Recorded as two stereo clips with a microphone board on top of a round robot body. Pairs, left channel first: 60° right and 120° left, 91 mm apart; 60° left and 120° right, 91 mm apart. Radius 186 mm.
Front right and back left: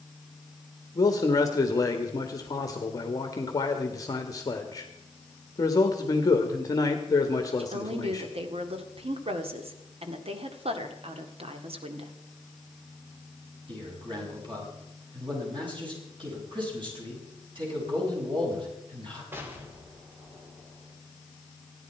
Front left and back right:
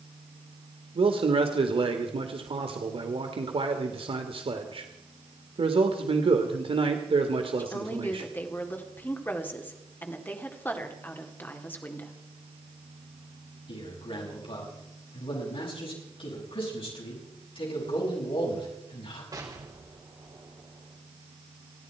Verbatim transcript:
Wilson rested his leg as much as possible by walking quietly beside the sledge. The result has been good, and tonight there is much less inflammation. He only knew that they were little pink roses, and that they had fluttered out of Diva's window. Dear Grandpapa, and when the masters give a Christmas tree, take a golden walnut and hide.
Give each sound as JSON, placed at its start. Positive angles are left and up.
{"t": 0.9, "sound": "a man speaking", "azimuth_deg": -110, "distance_m": 1.8}
{"t": 7.6, "sound": "a woman speaking", "azimuth_deg": 130, "distance_m": 2.0}
{"t": 13.7, "sound": "a man speaking", "azimuth_deg": 85, "distance_m": 5.5}
{"t": 19.3, "sound": "an explosion", "azimuth_deg": -170, "distance_m": 2.5}